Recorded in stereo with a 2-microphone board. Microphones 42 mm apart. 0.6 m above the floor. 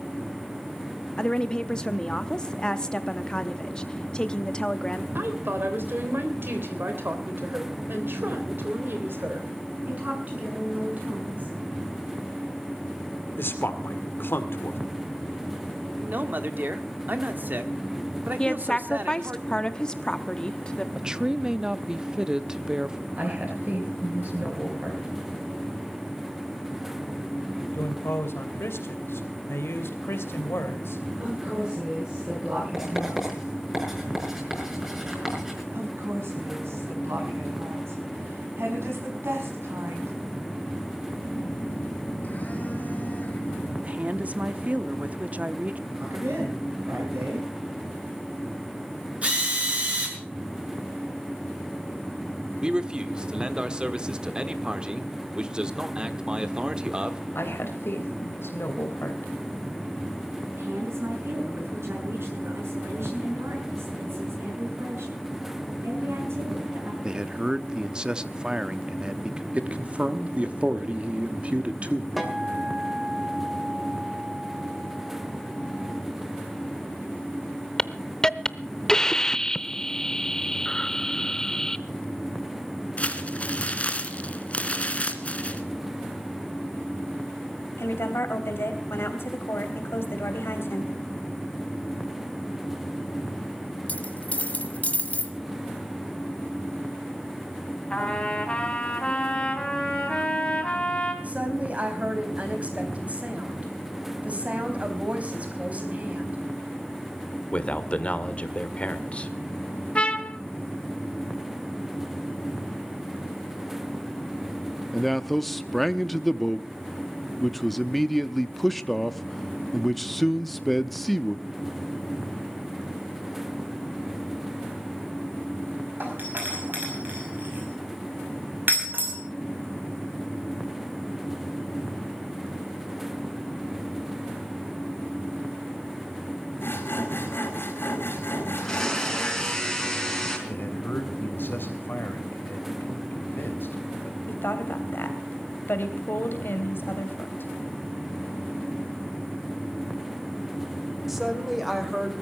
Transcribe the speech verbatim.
Are there any papers from the office? Asked Stepan Arkadyevich, taking the telegram. I thought I was doing my duty by talking to her and trying to amuse her. We talked together in old times. This spotlight clung to her. No, Mother dear, I'm not sick. But I he had so sacrificed part of his property to the... A tree may not be fitted to bear fruit. I had faith in his noble heart. To impose on Christians, they use Christian words. Of course it is the blockhead hearts. Of course it is the blockhead hearts. And it is the best kind. Hand is my feeler with which I read. Again, okay. We refuse to lend our services to any party which does not act by authority of... I had faith in his noble heart. Hand is my feeler with which I reach the isolation and darkness that sees every pleasure, every activity that I... They had heard the incessant firing and had become... It confirmed the authority he imputed to him. Dunbar opened it, went out into the court, and closed the door behind him. Suddenly I heard an unexpected sound, the sound of voices close at hand. Without the knowledge of their parents. And Athos sprang into the boat, which was immediately pushed off and which soon sped seaward. But he pulled in his other foot. Suddenly I heard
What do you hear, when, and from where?
1.2 s a woman speaking: 20° left (ahead or behind), 0.7 m
5.2 s a woman speaking: 60° right (ahead or behind), 3 m
9.9 s a woman speaking: 40° right (ahead or behind), 7.5 m
13.4 s a man speaking: 60° left (ahead or behind), 1.9 m
16.0 s a man speaking: 50° right (ahead or behind), 1.5 m
18.4 s a woman speaking: 20° left (ahead or behind), 1.1 m
20.9 s a woman speaking: 20° right (ahead or behind), 0.5 m
23.2 s a woman speaking: 45° right (ahead or behind), 9 m
27.7 s a man speaking: 70° left (ahead or behind), 2.5 m
31.2 s a woman speaking: 25° right (ahead or behind), 10 m
32.7 s writing: 10° right (ahead or behind), 6 m
35.7 s a woman speaking: 70° right (ahead or behind), 5.5 m
41.1 s a phone buzzing: 40° left (ahead or behind), 4 m
43.8 s a woman speaking: 35° right (ahead or behind), 0.8 m
45.9 s a man speaking: 80° right, 9.5 m
49.2 s a drill: 30° right (ahead or behind), 5.5 m
52.6 s a man speaking: 20° right (ahead or behind), 1.3 m
57.4 s a woman speaking: 65° left (ahead or behind), 3.5 m
60.5 s a woman speaking: 80° right, 6.5 m
67.0 s a man speaking: 20° right (ahead or behind), 0.8 m
69.5 s a man speaking: 35° right (ahead or behind), 1.3 m
72.2 s a guitar: centre (ahead or behind), 2.5 m
77.8 s a hiss: 15° left (ahead or behind), 0.6 m
83.0 s crumpling: 35° left (ahead or behind), 1.4 m
87.8 s a woman speaking: 65° left (ahead or behind), 3.5 m
93.9 s a dropped coin: 35° left (ahead or behind), 1.7 m
97.9 s a trumpet: 20° left (ahead or behind), 4 m
101.2 s a woman speaking: 35° right (ahead or behind), 4 m
107.5 s a man speaking: 30° left (ahead or behind), 1.6 m
110.0 s a trumpet: 25° left (ahead or behind), 1.0 m
114.9 s a man speaking: centre (ahead or behind), 0.7 m
126.0 s a doorbell: 50° right (ahead or behind), 5.5 m
136.6 s sawing: 60° left (ahead or behind), 4.5 m
138.6 s a blender: 10° left (ahead or behind), 4 m
140.5 s a man speaking: 55° left (ahead or behind), 3 m
144.3 s a woman speaking: 60° left (ahead or behind), 3 m
151.1 s a woman speaking: 5° right (ahead or behind), 3 m